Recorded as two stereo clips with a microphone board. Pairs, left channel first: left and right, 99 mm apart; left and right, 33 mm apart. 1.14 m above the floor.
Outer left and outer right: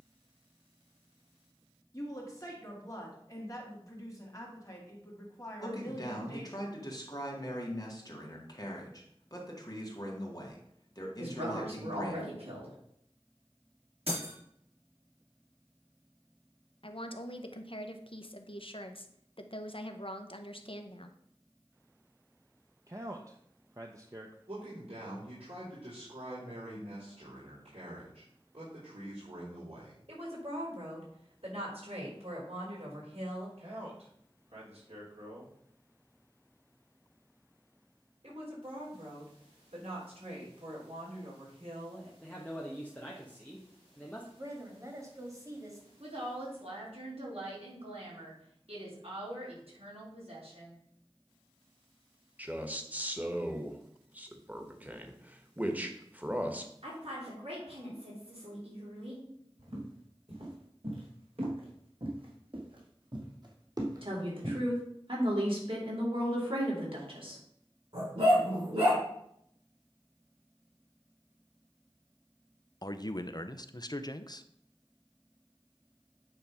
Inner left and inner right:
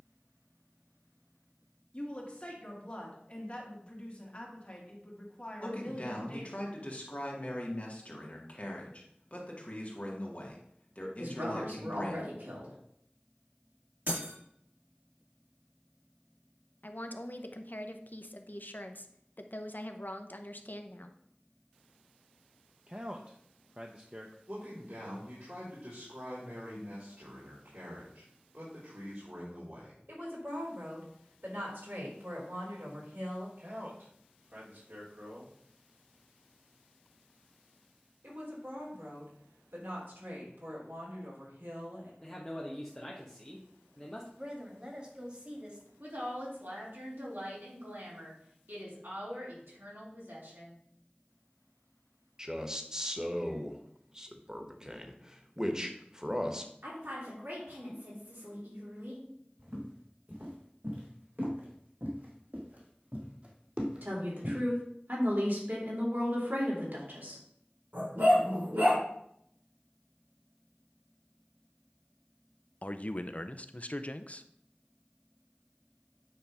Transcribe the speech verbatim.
You will excite your blood, and that would produce an appetite it would require... Looking down, he tried to describe Mary Nestor in her carriage, but the trees were in the way. Their His brothers were already killed. I want only the comparative peace of the assurance that those I have wronged understand now. Count, cried the Scarecrow. Looking down, he tried to describe Mary Nestor in her carriage, but the trees were in the way. It was a broad road, but not straight, for it wandered over hill. Count, cried the Scarecrow. It was a broad road, but not straight, for it wandered over hill. They have no other use that I can see. They must... Brethren, let us go see this. With all its laughter and delight and glamour, it is our eternal possession. Just so, said Barbicane, which, for us... I've thought of a great penance, said Cicely eagerly. Tell you the truth, I'm the least bit in the world afraid of the Duchess. Are you in earnest, Mister Jenks?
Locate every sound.
1.9 s a woman speaking: 35° left (ahead or behind), 2.5 m
5.6 s a man speaking: 40° left (ahead or behind), 2.0 m
11.2 s a woman speaking: 75° right (ahead or behind), 3.5 m
14.1 s breaking glass: 75° right (ahead or behind), 4 m
16.8 s a woman speaking: 60° left (ahead or behind), 0.8 m
22.9 s a man speaking: 35° right (ahead or behind), 0.5 m
24.5 s a man speaking: 85° right, 3.5 m
30.1 s a woman speaking: 85° right, 4.5 m
33.6 s a man speaking: 85° right, 3 m
38.2 s a woman speaking: 80° right, 3 m
42.2 s a man speaking: 15° left (ahead or behind), 1.0 m
44.4 s a woman speaking: 30° right (ahead or behind), 1.9 m
46.0 s a woman speaking: 75° right (ahead or behind), 3.5 m
52.4 s a man speaking: 15° right (ahead or behind), 1.1 m
56.8 s a woman speaking: 80° right, 3.5 m
59.6 s footsteps: 70° right (ahead or behind), 4 m; by 64.6 s 25° right (ahead or behind), 1.8 m
64.0 s a woman speaking: 60° right (ahead or behind), 2.5 m
67.9 s a dog barking: 65° right (ahead or behind), 4.5 m
72.8 s a man speaking: 40° left (ahead or behind), 0.5 m